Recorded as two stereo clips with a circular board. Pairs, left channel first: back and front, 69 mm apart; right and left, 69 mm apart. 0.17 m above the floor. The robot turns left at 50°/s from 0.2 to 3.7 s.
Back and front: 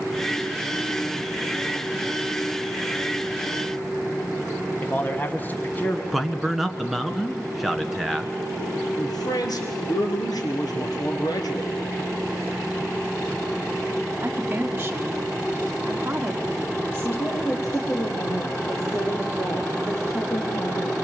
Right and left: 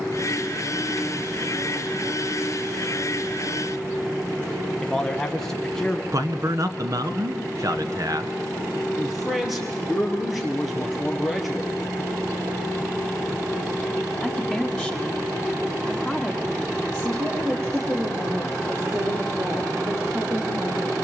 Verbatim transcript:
All their efforts to procure... Going to burn up the mountain? Shouted Taft. In France, the revolution was much more gradual. I can bear the shame. I'm proud of it.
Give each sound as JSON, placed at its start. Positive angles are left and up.
{"t": 4.8, "sound": "a man speaking", "azimuth_deg": -160, "distance_m": 1.3}
{"t": 6.1, "sound": "a man speaking", "azimuth_deg": 90, "distance_m": 1.7}
{"t": 9.0, "sound": "a man speaking", "azimuth_deg": 180, "distance_m": 4.5}
{"t": 14.2, "sound": "a woman speaking", "azimuth_deg": 0, "distance_m": 1.6}
{"t": 17.0, "sound": "a woman speaking", "azimuth_deg": 140, "distance_m": 5.0}